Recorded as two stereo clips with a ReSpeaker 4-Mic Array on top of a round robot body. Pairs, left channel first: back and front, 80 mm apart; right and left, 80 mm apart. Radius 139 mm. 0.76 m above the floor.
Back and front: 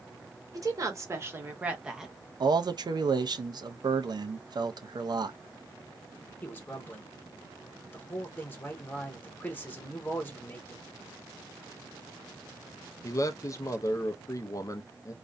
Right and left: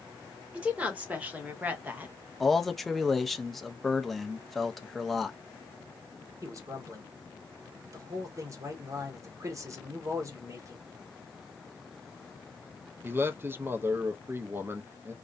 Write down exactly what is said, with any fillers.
He did not specially regret that. All the tribulations of Birdland fell to her lot. He was grumbling. The whole thing's right in line with the criticism you've always been making. He left his mother, a free woman,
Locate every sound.
0.5 s a woman speaking: 20° left, 1.4 m; by 2.1 s 90° left, 1.0 m
2.4 s a man speaking: straight ahead, 0.5 m
6.4 s a man speaking: 125° left, 1.2 m
13.0 s a man speaking: 145° left, 0.6 m